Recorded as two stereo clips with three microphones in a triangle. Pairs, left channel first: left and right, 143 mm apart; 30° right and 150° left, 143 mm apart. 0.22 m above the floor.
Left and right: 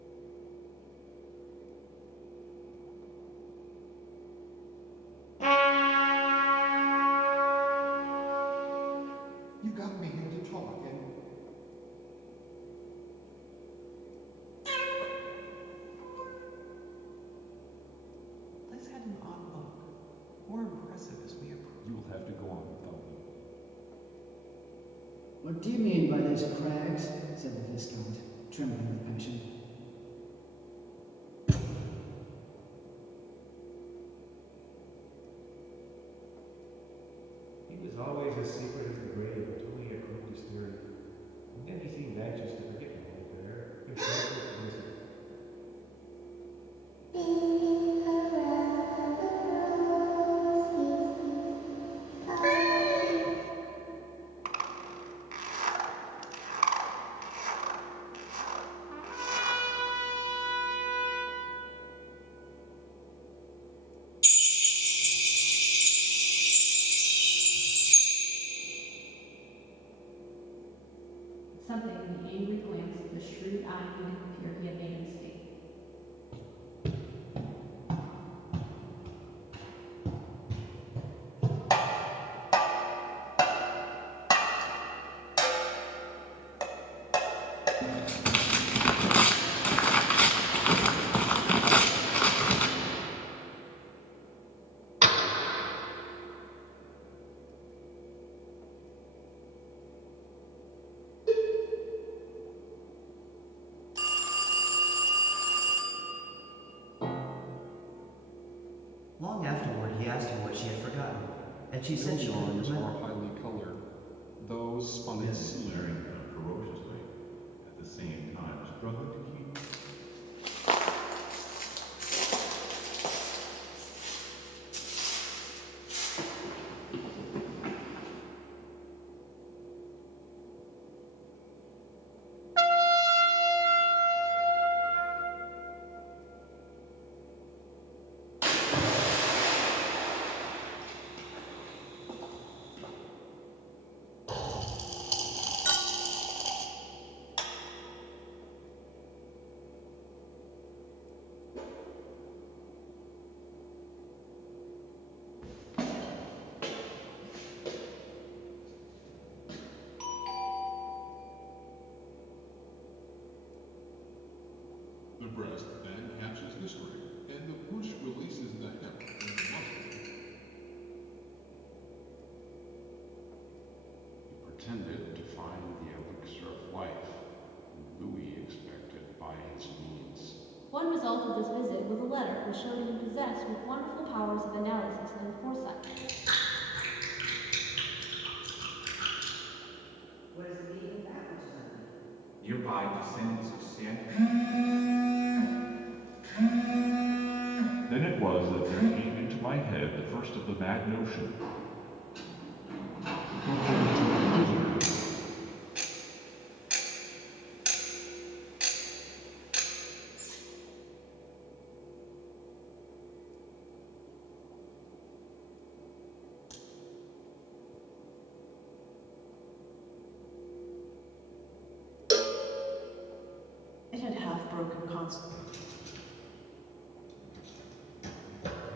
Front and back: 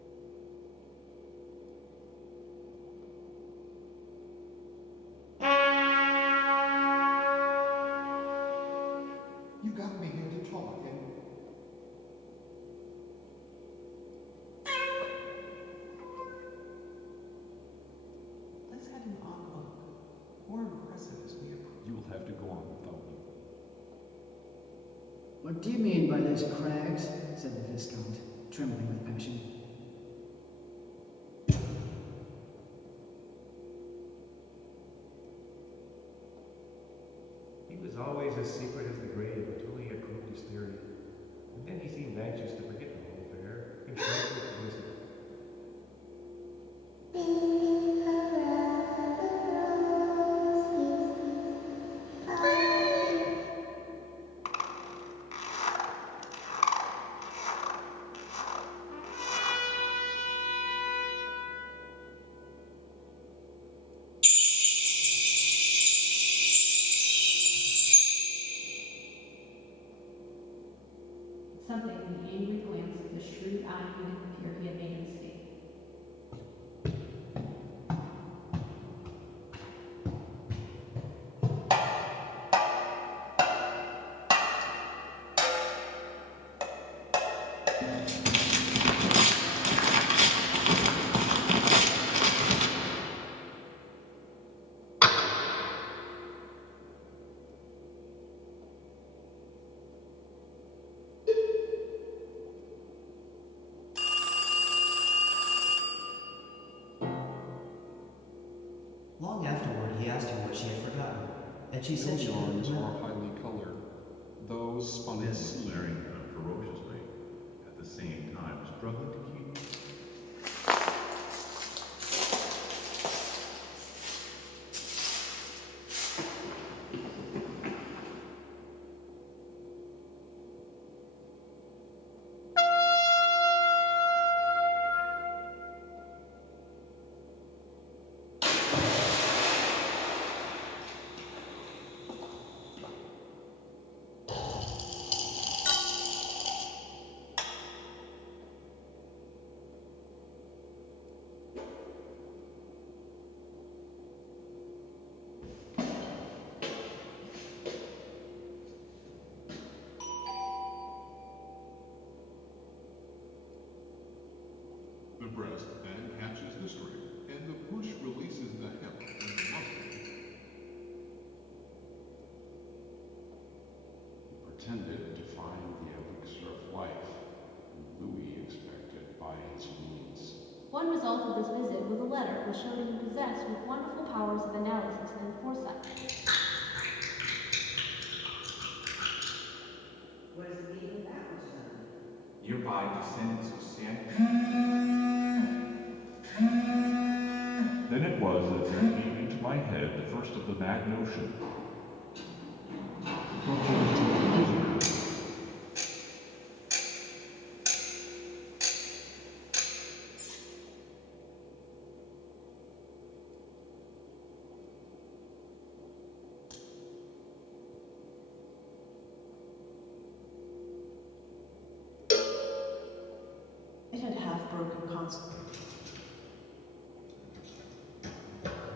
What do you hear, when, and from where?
5.4 s a trumpet: 120° left, 1.5 m
9.6 s a man speaking: 125° left, 1.5 m
14.7 s a cat meowing: 75° left, 0.9 m
18.7 s a woman speaking: 5° right, 1.7 m
21.8 s a man speaking: 70° left, 1.1 m
25.4 s a man speaking: 65° left, 2.5 m
31.5 s a thud: 10° right, 1.1 m
37.7 s a man speaking: 120° right, 1.6 m
44.0 s a gasp: 140° right, 0.8 m
47.1 s singing: 80° left, 3.5 m
52.1 s a cat meowing: 95° left, 1.0 m
54.5 s a zipper: 70° right, 0.6 m
58.9 s a trumpet: 15° right, 1.2 m
64.2 s a drill: 140° left, 1.7 m
71.5 s a woman speaking: 130° left, 1.5 m
76.3 s footsteps: 140° right, 1.7 m
81.7 s tapping: 130° left, 1.1 m
87.8 s tearing paper: 165° left, 0.8 m
95.0 s a door slam: 105° right, 1.2 m
101.3 s a cowbell: 155° left, 4 m
104.0 s a phone ringing: 125° right, 1.0 m
107.0 s a piano: 145° left, 1.2 m
109.2 s a man speaking: 15° left, 1.9 m
111.9 s a man speaking: 35° left, 1.0 m
115.1 s a man speaking: 55° left, 3 m
119.5 s footsteps: 10° left, 1.5 m; by 126.1 s 130° left, 5 m
126.2 s running footsteps: 140° left, 3.5 m; by 128.2 s 155° left, 2.5 m
132.6 s a trumpet: 60° right, 0.7 m
138.4 s a splash: 165° right, 2.5 m
144.3 s a pop: 10° left, 1.3 m
145.7 s a clink: 30° left, 0.6 m
147.4 s a clap: 90° left, 1.4 m
151.5 s a whoosh: 155° left, 3 m
155.4 s footsteps: straight behind, 2 m; by 159.6 s 145° left, 5 m
160.0 s a doorbell: 175° right, 3 m
165.2 s a man speaking: 80° left, 1.6 m
169.0 s a rattle: 175° left, 1.9 m
174.3 s a man speaking: 170° right, 1.3 m
180.7 s a woman speaking: 115° left, 1.6 m
185.8 s chewing: 145° right, 1.8 m
190.3 s a man speaking: 160° right, 4 m
192.4 s a man speaking: 165° right, 3.5 m
194.1 s a phone buzzing: 165° right, 3.5 m
197.9 s a man speaking: 150° left, 1.0 m
201.4 s a sliding door: 175° right, 1.6 m
203.5 s a man speaking: 100° left, 3 m
204.8 s ticking: 165° right, 1.1 m
210.2 s cutlery clinking: 160° left, 1.7 m
216.5 s a crack: 50° left, 2 m
222.1 s a cowbell: 25° right, 0.6 m
223.9 s a woman speaking: 170° right, 1.8 m
225.3 s a drawer: 120° left, 1.7 m